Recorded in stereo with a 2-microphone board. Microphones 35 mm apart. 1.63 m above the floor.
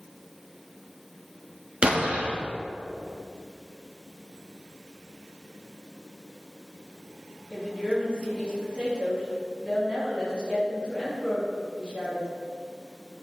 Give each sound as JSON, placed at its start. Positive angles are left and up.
{"t": 1.8, "sound": "an explosion", "side_deg": -35, "distance_m": 1.2}
{"t": 7.5, "sound": "a woman speaking", "side_deg": -30, "distance_m": 3.5}